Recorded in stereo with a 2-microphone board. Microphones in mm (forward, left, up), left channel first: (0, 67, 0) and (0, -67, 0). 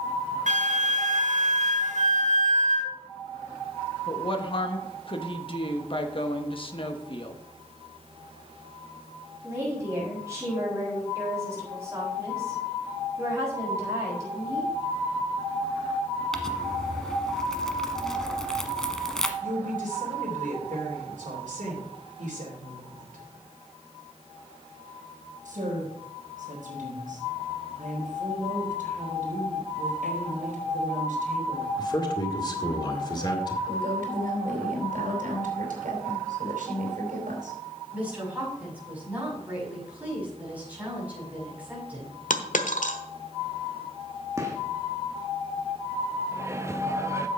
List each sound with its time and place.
0.5 s a flute: 65° right (ahead or behind), 0.9 m
4.1 s a woman speaking: 40° left (ahead or behind), 1.2 m
9.4 s a woman speaking: 20° right (ahead or behind), 6.5 m
16.3 s crumpling: 5° left (ahead or behind), 1.1 m
19.4 s a woman speaking: 80° right, 3 m
25.4 s a woman speaking: 70° right (ahead or behind), 4.5 m
31.8 s a man speaking: 30° left (ahead or behind), 2 m
33.7 s a woman speaking: 85° right, 4 m
37.9 s a woman speaking: 10° right (ahead or behind), 6 m
42.3 s a dropped coin: 70° left (ahead or behind), 1.1 m
44.4 s a gunshot: 20° right (ahead or behind), 1.6 m
46.3 s a microwave: 20° right (ahead or behind), 0.6 m